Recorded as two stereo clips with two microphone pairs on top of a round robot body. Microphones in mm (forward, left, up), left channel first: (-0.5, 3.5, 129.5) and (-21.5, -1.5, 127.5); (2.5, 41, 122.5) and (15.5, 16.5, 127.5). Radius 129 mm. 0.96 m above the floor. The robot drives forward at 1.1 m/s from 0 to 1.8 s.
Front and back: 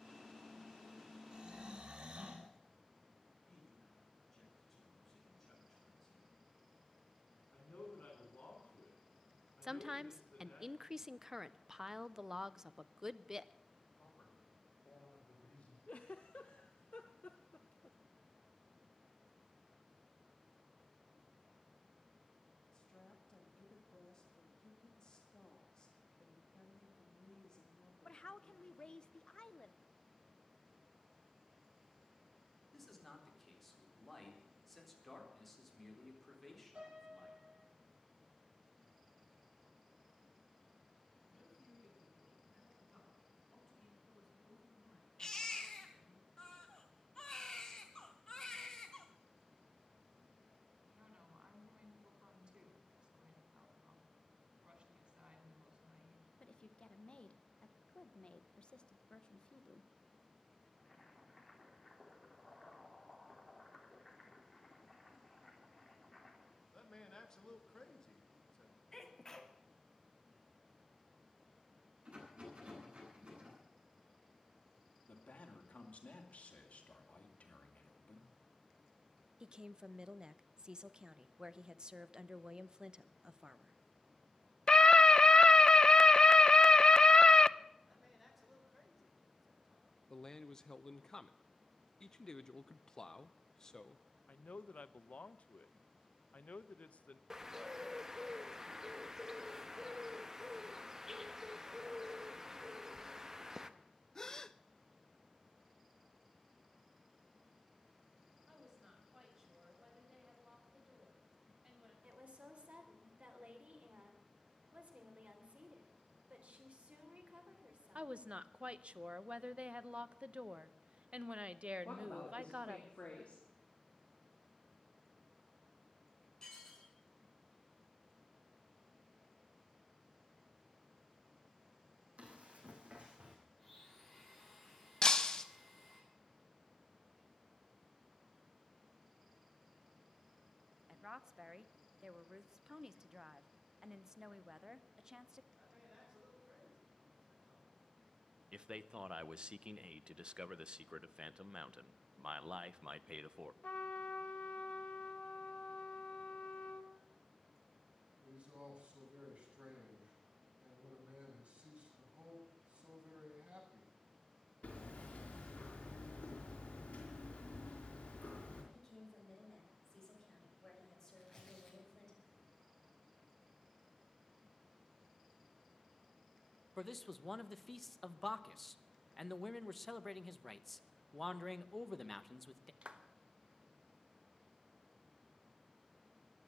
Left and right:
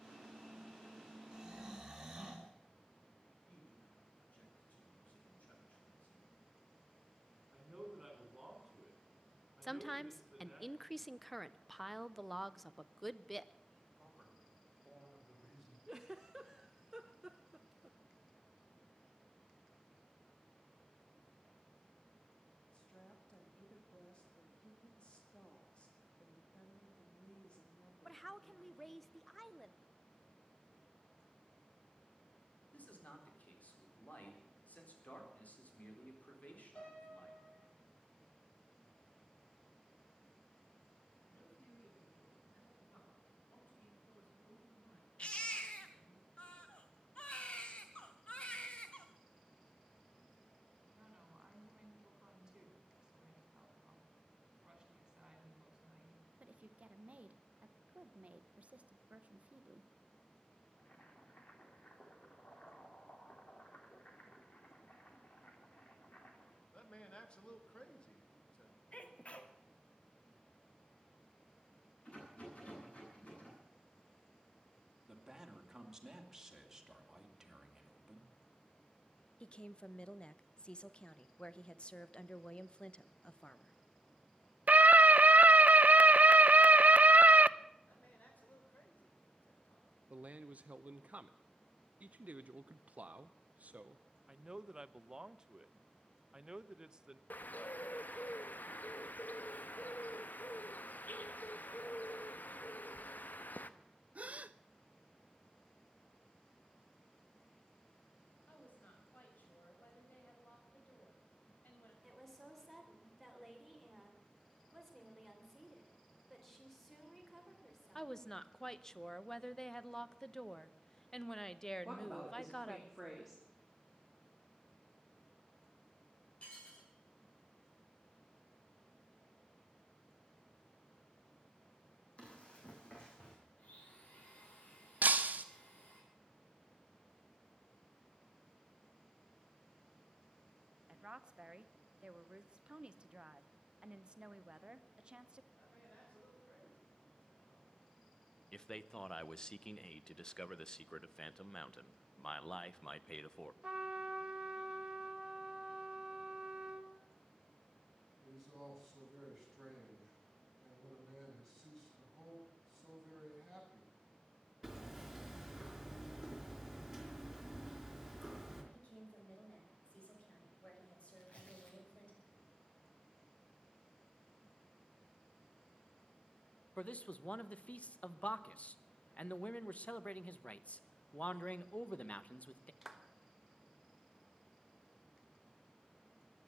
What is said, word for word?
Sometimes, an increasing current piled the logs up a good bit. But how can we raise the island? This is not the case with light, since darkness is merely a privation of light. But if you get a maid, a good maid, persisted Bertram feebly. That man acts a little crazy. The batter comes next, said Starlight, tearing it open. He came from Middle Neck, Cecil County, where he had served under William Flintham, a farmer. The land was held in common. Each individual could plow, sow. I know that I belong to it. I know that it's the... I was not quite sure whether they had locked the door. And when it was so sudden that Lady Anne was nearly unseated, but she soon recovered herself. I was not quite sure whether they had locked the door, and when I dared what move, I got up. Phrase? At Roxbury, there were Ruth's ponies to drive, and in snowy weather, a chance to... If they thought I was seeking aid to discover the secret of Phantom Mountain, my life might pay the fork. It is all so very strange, and when a man has ceased to hope, so very happy. He came from Middle Neck, Cecil County, where he had served under William Flintham. For this was one of the feasts of Bacchus, and the women were celebrating his rites, wandering over the mountains with...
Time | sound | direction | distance
1.3 | snoring | 125° right | 2.5 m
3.5 | a man speaking | 95° left | 7.5 m
7.5 | a man speaking | 10° left | 4.5 m
9.6 | a woman speaking | straight behind | 0.8 m
14.0 | a man speaking | 35° left | 6 m
15.9 | a giggle | 5° left | 0.6 m
22.7 | a woman speaking | 70° left | 1.9 m
28.1 | a woman speaking | 50° left | 0.7 m
32.7 | a man speaking | 100° left | 4 m
36.8 | a piano | 170° left | 5.5 m
41.3 | a man speaking | 100° left | 8 m
45.2 | a baby crying | 65° left | 0.6 m
50.9 | a woman speaking | 125° right | 4 m
56.4 | a woman speaking | 25° right | 1.0 m
60.8 | boiling | 100° left | 3.5 m
66.7 | a man speaking | 75° left | 2 m
68.9 | a sneeze | 80° left | 2.5 m
72.0 | a rattle | 165° left | 9 m
75.1 | a man speaking | 20° left | 3 m
79.4 | a woman speaking | 155° left | 1.0 m
84.7 | a scream | 40° right | 0.7 m
87.9 | a man speaking | 110° left | 4.5 m
90.1 | a man speaking | 45° right | 0.7 m
94.3 | a man speaking | 5° left | 0.7 m
97.3 | a bird | 125° left | 0.7 m
104.2 | a gasp | 45° right | 0.7 m
108.5 | a woman speaking | 125° left | 5 m
112.0 | a woman speaking | 155° right | 3.5 m
118.0 | a woman speaking | 175° right | 0.9 m
121.8 | a woman speaking | 40° left | 3 m
126.4 | dishes clattering | 80° left | 8 m
132.2 | running footsteps | 175° left | 3 m
133.6 | a blender | 100° left | 6.5 m
135.0 | breaking glass | 45° right | 0.7 m
140.9 | a woman speaking | 115° right | 0.9 m
145.5 | a man speaking | 160° left | 7.5 m
148.5 | a man speaking | 170° left | 0.8 m
153.6 | a trumpet | straight ahead | 1.6 m
158.2 | a man speaking | 165° right | 6.5 m
164.6 | hammering | 25° left | 4 m
168.7 | a woman speaking | 80° left | 6 m
171.2 | tearing paper | 85° left | 9 m
176.8 | a man speaking | 100° left | 1.0 m
182.8 | a clap | 140° right | 1.4 m